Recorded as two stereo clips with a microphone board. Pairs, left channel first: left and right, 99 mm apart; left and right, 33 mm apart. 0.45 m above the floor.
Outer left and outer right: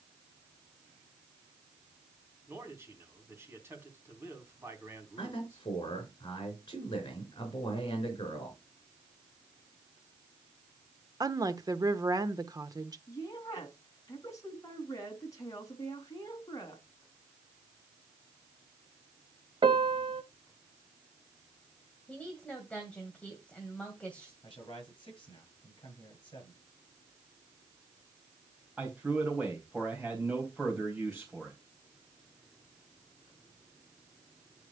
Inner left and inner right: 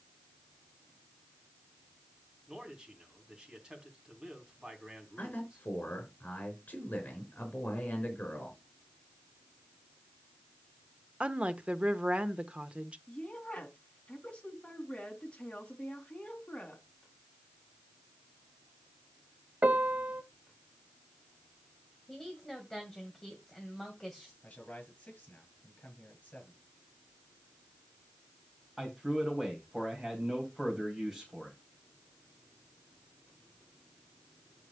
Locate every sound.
2.5 s a man speaking: 25° right (ahead or behind), 3.5 m
5.2 s a man speaking: 45° left (ahead or behind), 5 m
11.2 s a woman speaking: 35° right (ahead or behind), 1.0 m
13.1 s a woman speaking: 35° left (ahead or behind), 3.5 m
19.6 s a piano: 50° right (ahead or behind), 0.9 m
22.1 s a woman speaking: 10° left (ahead or behind), 2.5 m
24.4 s a man speaking: 45° left (ahead or behind), 8.5 m
28.8 s a man speaking: 5° right (ahead or behind), 3.5 m